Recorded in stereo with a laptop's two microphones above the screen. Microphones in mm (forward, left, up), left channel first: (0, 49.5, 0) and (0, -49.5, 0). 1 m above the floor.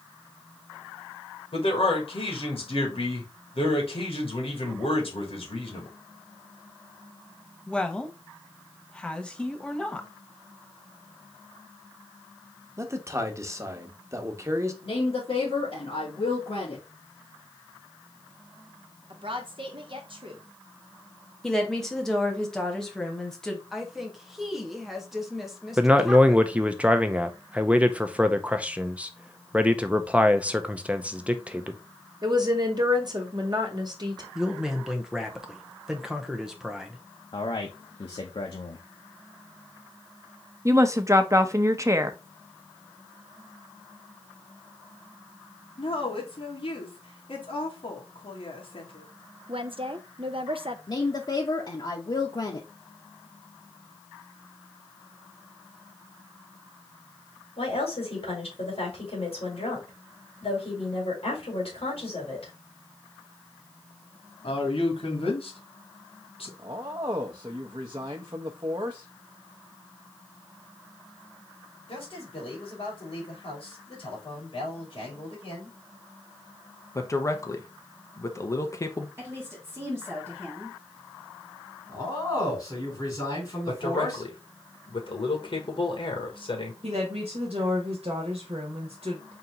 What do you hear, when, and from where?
1.5 s a man speaking: 65° left (ahead or behind), 1.7 m
7.7 s a woman speaking: 10° left (ahead or behind), 0.9 m
12.8 s a man speaking: 30° right (ahead or behind), 0.9 m
14.8 s a woman speaking: 60° left (ahead or behind), 2.0 m
19.1 s a woman speaking: 55° right (ahead or behind), 0.9 m
21.4 s a woman speaking: 5° left (ahead or behind), 0.8 m
23.7 s a woman speaking: centre (ahead or behind), 0.8 m
25.8 s a man speaking: 10° right (ahead or behind), 0.5 m
32.2 s a woman speaking: 40° right (ahead or behind), 1.1 m
34.4 s a man speaking: 5° right (ahead or behind), 0.7 m
37.3 s a man speaking: 60° left (ahead or behind), 0.7 m
40.6 s a woman speaking: 30° right (ahead or behind), 0.6 m
45.8 s a woman speaking: 60° left (ahead or behind), 1.6 m
49.5 s a woman speaking: 60° right (ahead or behind), 0.5 m
50.9 s a woman speaking: 45° left (ahead or behind), 0.6 m
57.6 s a woman speaking: 70° left (ahead or behind), 2.5 m
64.4 s a man speaking: 65° left (ahead or behind), 1.6 m
66.6 s a man speaking: 45° right (ahead or behind), 0.6 m
71.9 s a man speaking: 65° left (ahead or behind), 2.5 m
77.0 s a man speaking: 30° left (ahead or behind), 0.6 m
79.2 s a woman speaking: 25° right (ahead or behind), 1.3 m
81.9 s a man speaking: 35° left (ahead or behind), 3 m
83.7 s a man speaking: 55° left (ahead or behind), 1.4 m
86.8 s a woman speaking: 70° right (ahead or behind), 1.2 m